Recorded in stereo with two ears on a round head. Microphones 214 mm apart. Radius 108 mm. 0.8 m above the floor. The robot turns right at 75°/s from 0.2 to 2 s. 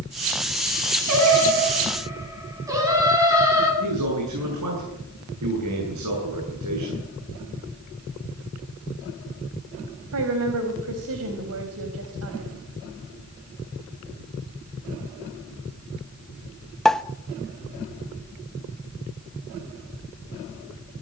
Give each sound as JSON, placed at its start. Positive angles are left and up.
{"t": 1.1, "sound": "singing", "azimuth_deg": -85, "distance_m": 8.0}
{"t": 3.8, "sound": "a man speaking", "side_deg": -85, "distance_m": 10.0}
{"t": 10.1, "sound": "a woman speaking", "side_deg": -70, "distance_m": 4.0}
{"t": 16.9, "sound": "a pop", "side_deg": 0, "distance_m": 0.8}